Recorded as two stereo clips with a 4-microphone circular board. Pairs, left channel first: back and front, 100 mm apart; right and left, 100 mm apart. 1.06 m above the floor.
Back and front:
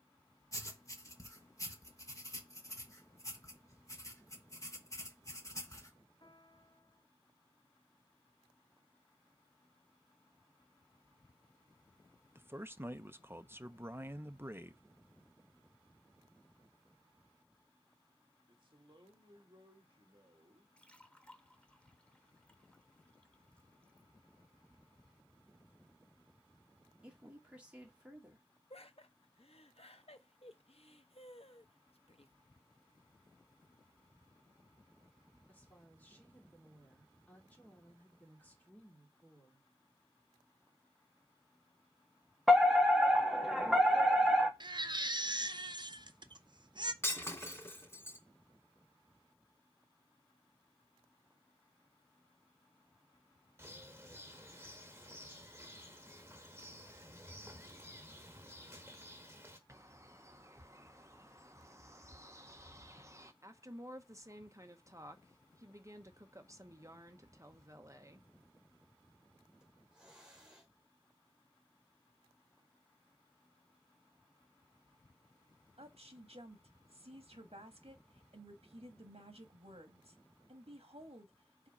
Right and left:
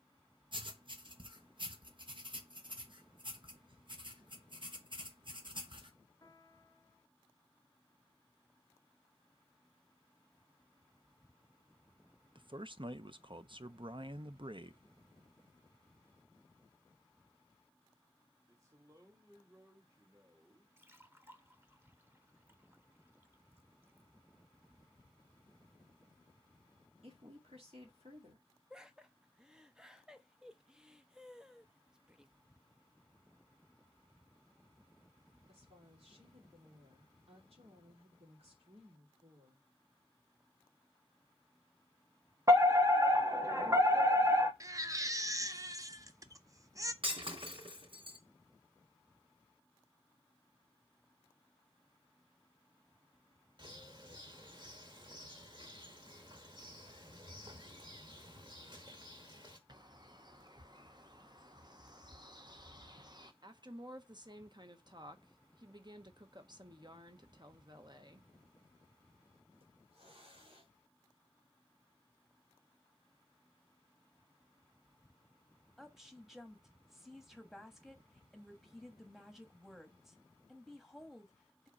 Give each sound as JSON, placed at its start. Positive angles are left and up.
{"t": 0.5, "sound": "writing", "azimuth_deg": 125, "distance_m": 1.1}
{"t": 6.2, "sound": "a piano", "azimuth_deg": -145, "distance_m": 2.0}
{"t": 12.3, "sound": "a man speaking", "azimuth_deg": 65, "distance_m": 0.5}
{"t": 18.5, "sound": "a man speaking", "azimuth_deg": 35, "distance_m": 1.8}
{"t": 20.8, "sound": "a splash", "azimuth_deg": 120, "distance_m": 0.7}
{"t": 27.0, "sound": "a woman speaking", "azimuth_deg": 75, "distance_m": 2.0}
{"t": 28.7, "sound": "laughter", "azimuth_deg": 175, "distance_m": 0.6}
{"t": 35.5, "sound": "a woman speaking", "azimuth_deg": 105, "distance_m": 2.5}
{"t": 42.5, "sound": "a fire alarm", "azimuth_deg": 90, "distance_m": 1.2}
{"t": 44.6, "sound": "a baby crying", "azimuth_deg": 35, "distance_m": 0.5}
{"t": 47.0, "sound": "breaking glass", "azimuth_deg": 115, "distance_m": 3.0}
{"t": 53.6, "sound": "a bird", "azimuth_deg": 60, "distance_m": 1.2}
{"t": 59.7, "sound": "a bird", "azimuth_deg": 55, "distance_m": 0.7}
{"t": 63.4, "sound": "a woman speaking", "azimuth_deg": 55, "distance_m": 0.8}
{"t": 69.6, "sound": "a hiss", "azimuth_deg": 80, "distance_m": 2.0}
{"t": 75.8, "sound": "a woman speaking", "azimuth_deg": 5, "distance_m": 1.3}